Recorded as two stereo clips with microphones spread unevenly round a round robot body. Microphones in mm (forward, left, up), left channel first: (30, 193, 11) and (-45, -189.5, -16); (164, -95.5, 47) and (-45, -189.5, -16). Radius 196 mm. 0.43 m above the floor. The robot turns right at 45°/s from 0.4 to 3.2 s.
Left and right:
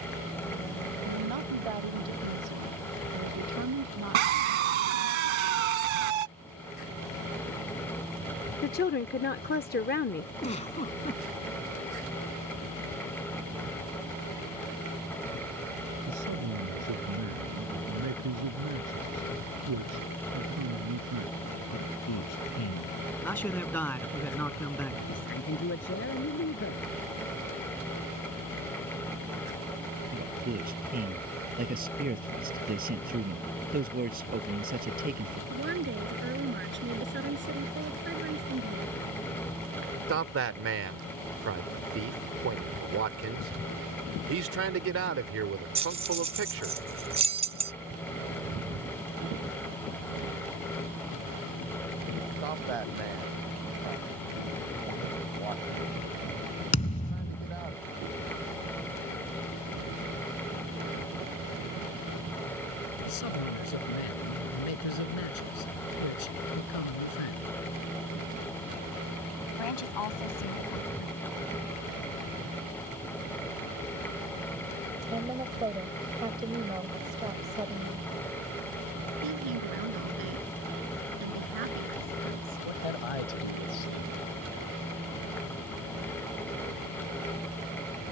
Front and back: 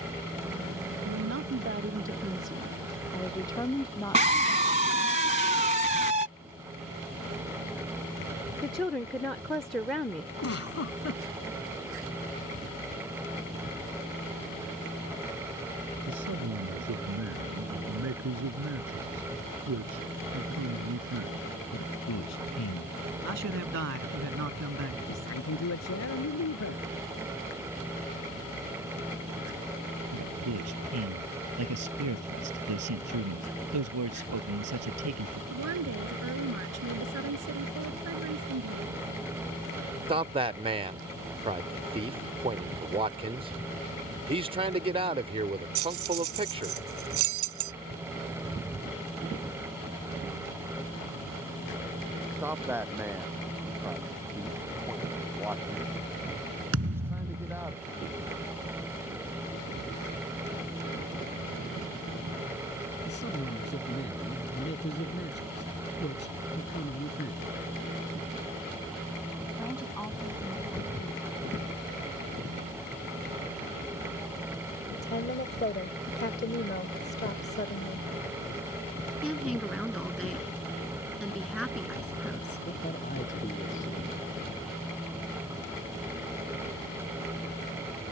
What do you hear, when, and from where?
1.1 s a woman speaking: 145° right; by 5.1 s 50° right
4.1 s a scream: 100° right
8.6 s a woman speaking: 135° left
10.4 s a giggle: 5° left
16.1 s a man speaking: 145° right
21.7 s a man speaking: 30° left
23.2 s a man speaking: 165° left
25.1 s a man speaking: 20° left
30.1 s a man speaking: 170° right
35.5 s a woman speaking: 165° right
40.1 s a man speaking: 130° right
45.8 s keys jangling: 175° right
52.4 s a man speaking: 75° right
56.7 s a thud: 155° left
63.0 s a man speaking: 90° left
69.5 s a woman speaking: 110° left
75.0 s a woman speaking: 25° right
79.2 s a woman speaking: 65° right
82.7 s a man speaking: 95° left